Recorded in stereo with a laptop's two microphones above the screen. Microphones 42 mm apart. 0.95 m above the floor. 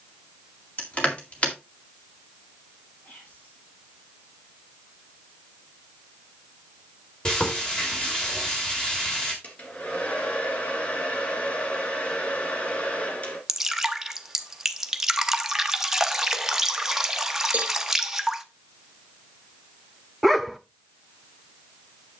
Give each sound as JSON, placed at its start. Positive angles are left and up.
{"t": 0.8, "sound": "crushing", "side_deg": 30, "distance_m": 2.0}
{"t": 3.0, "sound": "whispering", "side_deg": 40, "distance_m": 7.5}
{"t": 7.2, "sound": "frying", "side_deg": 20, "distance_m": 3.0}
{"t": 9.4, "sound": "a hair dryer", "side_deg": 30, "distance_m": 2.0}
{"t": 13.5, "sound": "dripping", "side_deg": -10, "distance_m": 0.7}
{"t": 17.5, "sound": "a cowbell", "side_deg": -40, "distance_m": 0.9}
{"t": 20.2, "sound": "a dog barking", "side_deg": 0, "distance_m": 1.0}